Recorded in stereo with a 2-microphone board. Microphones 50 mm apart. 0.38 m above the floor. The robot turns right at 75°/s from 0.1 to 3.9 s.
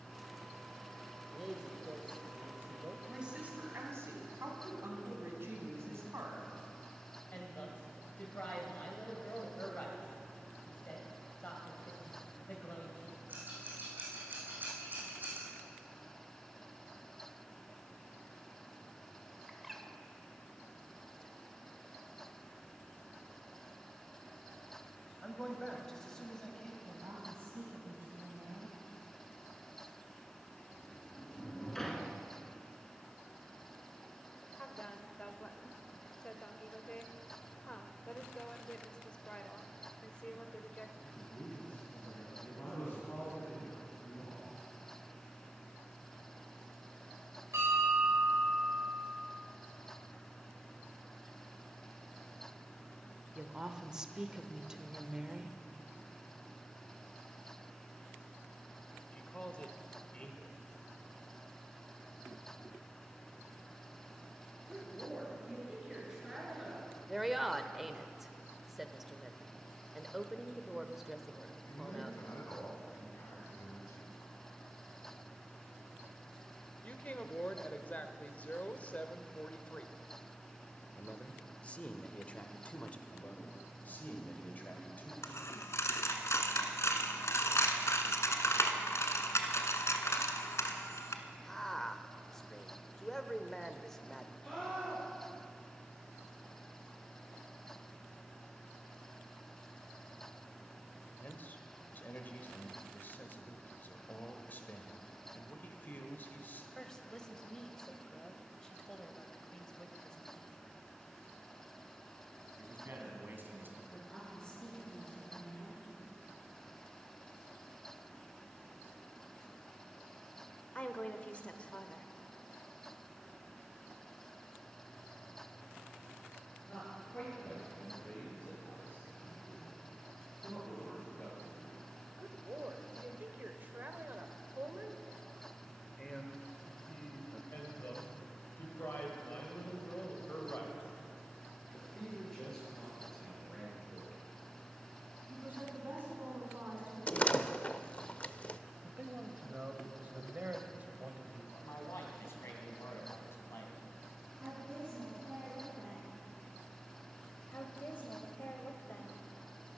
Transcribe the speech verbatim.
My sister Essie, how could Uncle Richie lose his heart? And thus deprive my little girl of her rights, said Doctor Pittman, the glowing. I'm going back just as soon as I can. The dog is sleeping, young man. I'm done, Doc Button, said Doctor Lippy. Huh, let us go and witness this bridal, and see what the rejected. You'll often speak of me to her, Mary. He calls it anger. Good Lord, you think you're trapped. Very odd, ain't it? Said Mister Lippy, and opening the door of his dressing room, called out, You came aboard at exactly zero seven forty-three. My mother, seeing that he attracted too much of the boat, seeing that he attracted too much. Ah, strange. To every man his madness. Hence, his energies and his sensibilities are all expanded, and what he feels is... First, listen to me, said the girl. She told her about the Queen's wickedness and evil. Missus Janet wasting his time. Would often speak of me to her man. I am going a few steps farther. Not quite that lady, said Alice. Come up with a word for Doctor Good Lord, do you think you're traveling on a Pullman? And he and thus deprived my little girl of her right. The fever just caught the town ran through. He presented the best of all replies to the The thing I wanted to know is the narratives are going to be my wife is greatly worried about this play. How dismal the fair look then. How dismal the fair look then.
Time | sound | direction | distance
1.3 | a man speaking | straight behind | 1.4 m
3.1 | a woman speaking | 170° right | 3 m
7.3 | a woman speaking | 35° left (ahead or behind) | 2 m
13.3 | scissors | 40° right (ahead or behind) | 5 m
19.5 | a bird | centre (ahead or behind) | 1.4 m
25.2 | a man speaking | 15° left (ahead or behind) | 2.5 m
26.9 | a woman speaking | 55° right (ahead or behind) | 1.8 m
30.7 | a sliding door | 10° left (ahead or behind) | 1.8 m
34.6 | a woman speaking | 20° left (ahead or behind) | 1.0 m
41.0 | a man speaking | 40° left (ahead or behind) | 3.5 m
42.6 | a man speaking | 70° left (ahead or behind) | 4 m
47.5 | a bell | 75° right (ahead or behind) | 6 m
53.4 | a woman speaking | 15° right (ahead or behind) | 1.0 m
59.1 | a man speaking | 25° left (ahead or behind) | 1.0 m
64.7 | a woman speaking | 10° right (ahead or behind) | 6 m
67.1 | a woman speaking | 5° right (ahead or behind) | 0.9 m
71.7 | a man speaking | 70° left (ahead or behind) | 3 m
76.8 | a woman speaking | 35° left (ahead or behind) | 1.0 m
81.0 | a man speaking | 30° left (ahead or behind) | 1.0 m
83.1 | a man speaking | 40° left (ahead or behind) | 1.9 m
85.2 | a dropped coin | 85° left | 1.3 m
91.4 | a man speaking | 10° left (ahead or behind) | 1.0 m
94.4 | a scream | 15° left (ahead or behind) | 7.5 m
101.2 | a man speaking | 40° left (ahead or behind) | 1.4 m
106.8 | a woman speaking | 15° left (ahead or behind) | 1.4 m
112.6 | a man speaking | 45° right (ahead or behind) | 3 m
113.9 | a woman speaking | 20° left (ahead or behind) | 5 m
120.8 | a woman speaking | 30° left (ahead or behind) | 1.0 m
126.7 | a man speaking | 30° left (ahead or behind) | 7 m
132.2 | a woman speaking | 40° right (ahead or behind) | 1.4 m
136.0 | a man speaking | 15° left (ahead or behind) | 1.6 m
137.5 | a woman speaking | 50° left (ahead or behind) | 2 m
141.7 | a man speaking | 10° left (ahead or behind) | 7.5 m
145.3 | a woman speaking | 40° right (ahead or behind) | 4.5 m
147.1 | a door slam | 30° left (ahead or behind) | 0.5 m
148.8 | a man speaking | 35° right (ahead or behind) | 1.6 m
151.5 | a man speaking | 60° left (ahead or behind) | 2.5 m
154.4 | a woman speaking | 30° right (ahead or behind) | 4.5 m
157.5 | a woman speaking | 45° left (ahead or behind) | 1.3 m